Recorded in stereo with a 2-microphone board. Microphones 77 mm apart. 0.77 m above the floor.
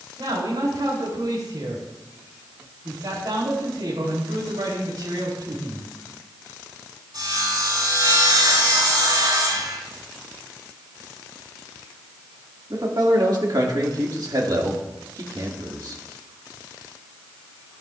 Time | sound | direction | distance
0.2 | a man speaking | 75° right (ahead or behind) | 3.5 m
7.1 | sawing | 65° right (ahead or behind) | 4.5 m
12.7 | a man speaking | 60° right (ahead or behind) | 2 m